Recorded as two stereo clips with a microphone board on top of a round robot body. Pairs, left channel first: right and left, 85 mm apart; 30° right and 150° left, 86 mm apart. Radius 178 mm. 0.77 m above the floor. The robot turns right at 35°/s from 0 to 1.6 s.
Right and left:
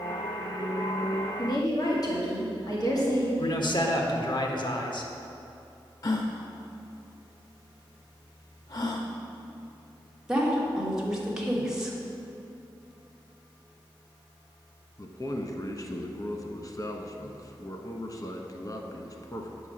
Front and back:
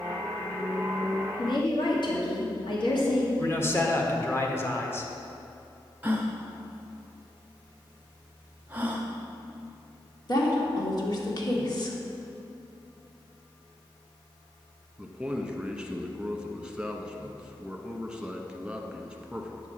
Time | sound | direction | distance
1.4 | a woman speaking | 60° right | 2 m
3.4 | a man speaking | 90° right | 1.6 m
6.0 | a gasp | 135° right | 0.5 m
10.3 | a woman speaking | 5° left | 2 m
15.0 | a man speaking | 130° right | 1.3 m